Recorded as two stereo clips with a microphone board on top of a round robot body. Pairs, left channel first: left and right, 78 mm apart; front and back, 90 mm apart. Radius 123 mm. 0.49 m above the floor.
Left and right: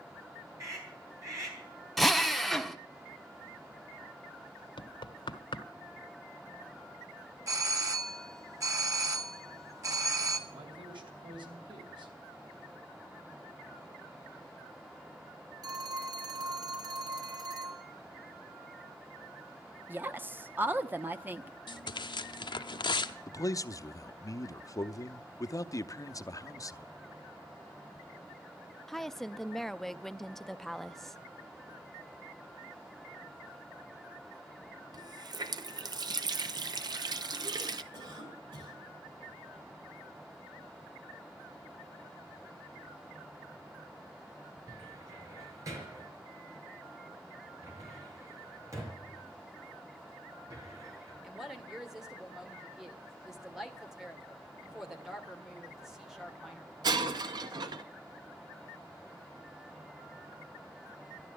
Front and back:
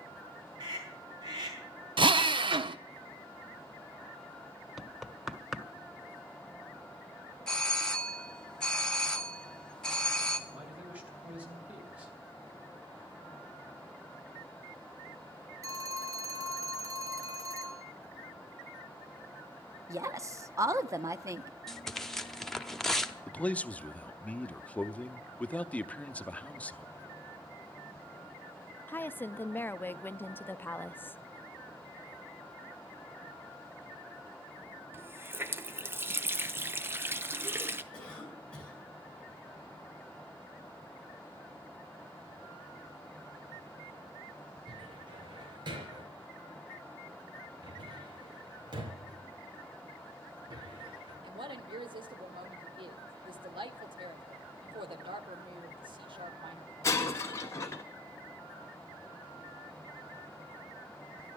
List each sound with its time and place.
0.6 s a scream: 140° right, 10 m
2.0 s a drill: straight behind, 1.0 m
4.8 s knocking: 90° left, 1.5 m
7.5 s a doorbell: 80° right, 2 m
10.5 s a man speaking: 105° right, 4 m
15.6 s a phone ringing: 125° right, 2.0 m
19.9 s a woman speaking: 145° right, 1.1 m
21.7 s tearing paper: 85° left, 1.0 m
23.3 s a man speaking: 70° left, 0.9 m
28.9 s a woman speaking: 10° left, 0.7 m
34.9 s a running tap: 115° right, 1.1 m
37.9 s a cough: 75° right, 6.5 m
44.7 s a cupboard door: 140° right, 4.5 m
51.2 s a woman speaking: 175° right, 2.5 m
56.8 s breaking glass: 60° right, 0.7 m